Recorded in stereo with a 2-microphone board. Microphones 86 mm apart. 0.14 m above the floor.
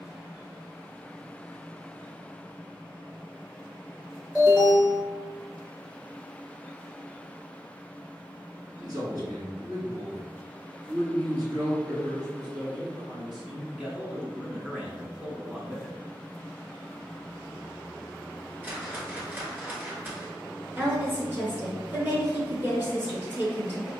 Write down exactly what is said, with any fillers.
It's always been good boy. Good means go earlier for stuff on this. You can get a little perimeter and pull a lot better. Ellen has suggested that maybe he could get his sister to take him to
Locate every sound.
4.3 s an alarm: 30° right (ahead or behind), 1.7 m
8.8 s a man speaking: 45° right (ahead or behind), 2.0 m
11.8 s a man speaking: 50° right (ahead or behind), 2.0 m
13.7 s a man speaking: 10° right (ahead or behind), 1.1 m
18.6 s a whoosh: 25° right (ahead or behind), 1.2 m
20.8 s a woman speaking: 25° right (ahead or behind), 1.7 m